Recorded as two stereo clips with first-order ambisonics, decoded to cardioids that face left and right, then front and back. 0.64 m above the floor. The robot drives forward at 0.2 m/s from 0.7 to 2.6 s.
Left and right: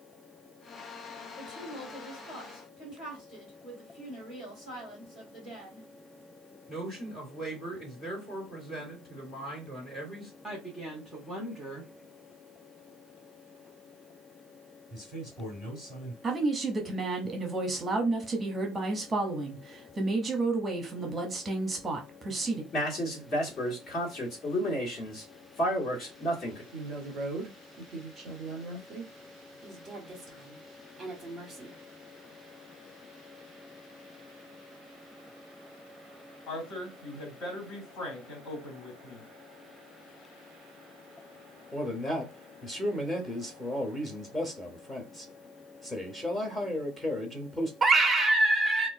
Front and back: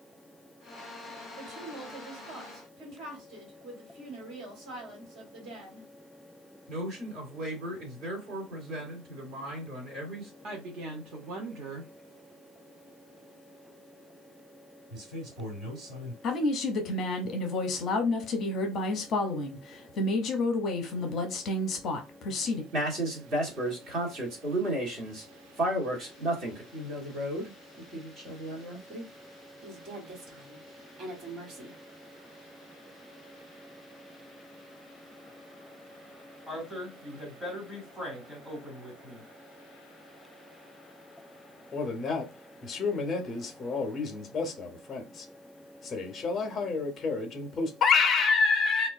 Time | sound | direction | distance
1.4 | a woman speaking | 145° left | 1.7 m
6.7 | a man speaking | 160° left | 2.0 m
10.4 | a woman speaking | straight behind | 0.7 m
14.9 | a man speaking | 150° left | 2 m
16.2 | a woman speaking | 25° right | 0.8 m
22.7 | a man speaking | 140° left | 1.3 m
26.7 | a woman speaking | 140° right | 1.5 m
29.6 | a woman speaking | 150° right | 1.3 m
36.5 | a woman speaking | 110° left | 1.8 m
41.7 | a man speaking | 35° left | 0.6 m
47.8 | a scream | 35° right | 0.6 m